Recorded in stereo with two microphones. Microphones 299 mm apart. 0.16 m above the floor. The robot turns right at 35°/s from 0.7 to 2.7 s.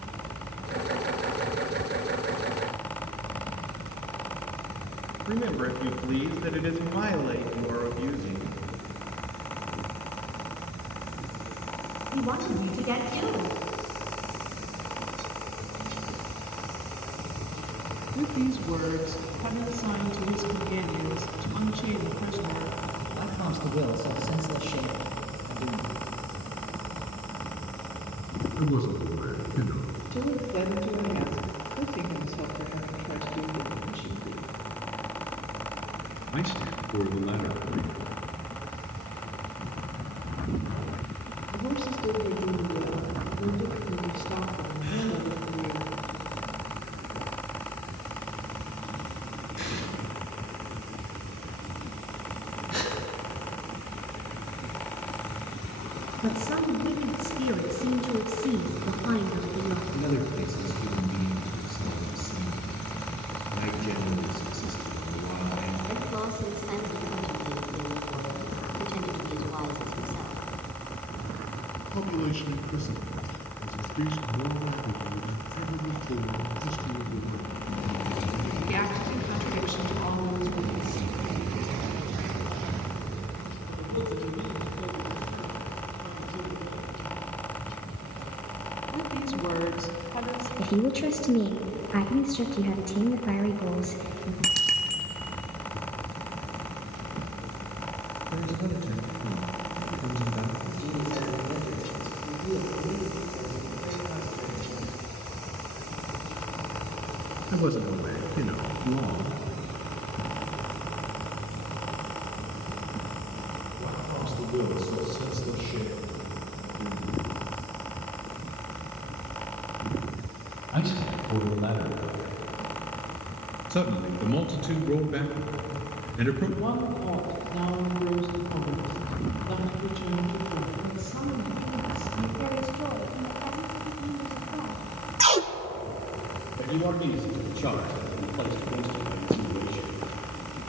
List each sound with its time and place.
5.3 s a man speaking: 50° right (ahead or behind), 1.5 m
12.1 s a woman speaking: 10° right (ahead or behind), 1.5 m
18.1 s a woman speaking: 20° right (ahead or behind), 1.4 m
23.1 s a man speaking: 65° right (ahead or behind), 2.5 m
28.6 s a man speaking: 40° left (ahead or behind), 2.5 m
30.1 s a woman speaking: 25° left (ahead or behind), 3 m
36.3 s a man speaking: 20° left (ahead or behind), 1.1 m
41.5 s a woman speaking: 25° left (ahead or behind), 2.5 m
44.8 s a gasp: 35° left (ahead or behind), 2.5 m
49.6 s an explosion: 35° left (ahead or behind), 2.5 m
52.7 s a gasp: 55° right (ahead or behind), 3.5 m
56.2 s a woman speaking: 45° right (ahead or behind), 2.0 m
59.9 s a man speaking: 30° left (ahead or behind), 2.5 m
65.9 s a woman speaking: 5° right (ahead or behind), 1.6 m
71.9 s a man speaking: 25° left (ahead or behind), 1.6 m
78.7 s a woman speaking: 25° left (ahead or behind), 1.5 m
83.7 s a man speaking: 50° right (ahead or behind), 5.5 m
88.9 s a woman speaking: 20° left (ahead or behind), 1.0 m
90.6 s a woman speaking: centre (ahead or behind), 2 m
94.4 s a bicycle bell: centre (ahead or behind), 2 m
98.3 s a man speaking: 10° right (ahead or behind), 2.5 m
100.7 s a man speaking: 5° right (ahead or behind), 6 m
107.5 s a man speaking: 45° right (ahead or behind), 1.4 m
113.8 s a man speaking: 35° right (ahead or behind), 5.5 m
120.7 s a man speaking: 50° right (ahead or behind), 5 m
123.7 s a man speaking: 5° right (ahead or behind), 2 m
126.6 s a woman speaking: 20° left (ahead or behind), 4.5 m
130.8 s a woman speaking: 75° right (ahead or behind), 6 m
132.4 s a woman speaking: 60° right (ahead or behind), 3 m
135.2 s tape being pulled: 20° right (ahead or behind), 0.5 m
136.6 s a man speaking: 15° left (ahead or behind), 4 m
139.3 s footsteps: 10° right (ahead or behind), 0.9 m